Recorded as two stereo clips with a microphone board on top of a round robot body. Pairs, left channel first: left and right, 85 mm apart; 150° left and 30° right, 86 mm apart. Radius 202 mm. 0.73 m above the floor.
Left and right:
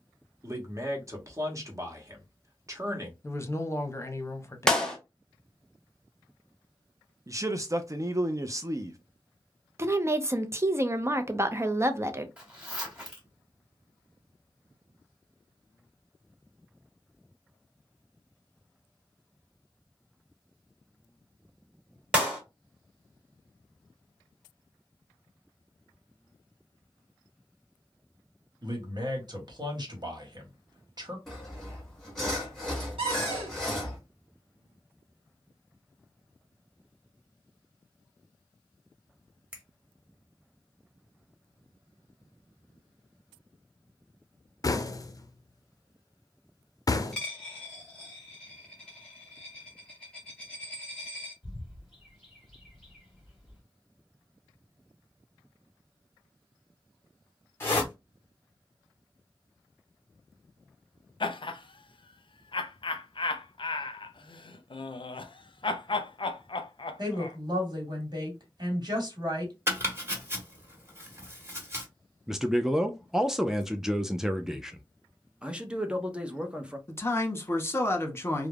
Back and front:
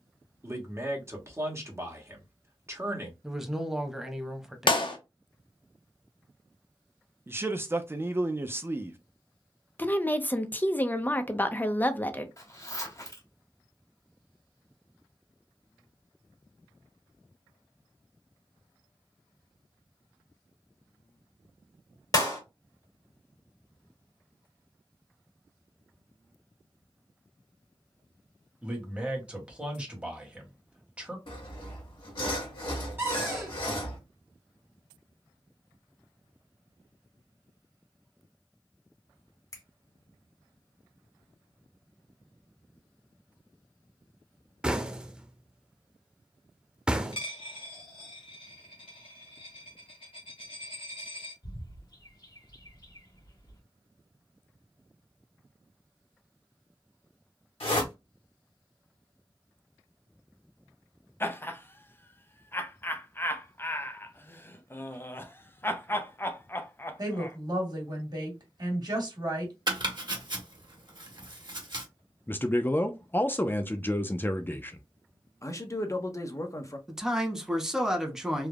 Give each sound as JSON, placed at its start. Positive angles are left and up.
{"t": 0.4, "sound": "a man speaking", "azimuth_deg": -65, "distance_m": 1.3}
{"t": 3.2, "sound": "a man speaking", "azimuth_deg": 55, "distance_m": 0.9}
{"t": 4.7, "sound": "a clap", "azimuth_deg": 175, "distance_m": 0.7}
{"t": 7.3, "sound": "a man speaking", "azimuth_deg": -75, "distance_m": 0.6}
{"t": 9.8, "sound": "a woman speaking", "azimuth_deg": -145, "distance_m": 0.6}
{"t": 12.4, "sound": "a zipper", "azimuth_deg": -165, "distance_m": 1.9}
{"t": 22.1, "sound": "a clap", "azimuth_deg": -170, "distance_m": 1.5}
{"t": 28.6, "sound": "a man speaking", "azimuth_deg": -105, "distance_m": 1.3}
{"t": 31.3, "sound": "sawing", "azimuth_deg": 175, "distance_m": 1.0}
{"t": 33.0, "sound": "a cupboard door", "azimuth_deg": -95, "distance_m": 0.8}
{"t": 39.5, "sound": "a finger snap", "azimuth_deg": -165, "distance_m": 1.8}
{"t": 44.6, "sound": "knocking", "azimuth_deg": 50, "distance_m": 0.5}
{"t": 47.1, "sound": "a dropped coin", "azimuth_deg": 170, "distance_m": 0.5}
{"t": 51.4, "sound": "a bird", "azimuth_deg": -175, "distance_m": 1.7}
{"t": 57.6, "sound": "a whoosh", "azimuth_deg": 155, "distance_m": 0.6}
{"t": 61.2, "sound": "laughter", "azimuth_deg": 90, "distance_m": 0.7}
{"t": 67.0, "sound": "a woman speaking", "azimuth_deg": -60, "distance_m": 1.7}
{"t": 69.7, "sound": "chopping", "azimuth_deg": -35, "distance_m": 1.5}
{"t": 72.3, "sound": "a man speaking", "azimuth_deg": -170, "distance_m": 0.5}
{"t": 75.4, "sound": "a man speaking", "azimuth_deg": -165, "distance_m": 0.8}
{"t": 76.9, "sound": "a man speaking", "azimuth_deg": 50, "distance_m": 1.0}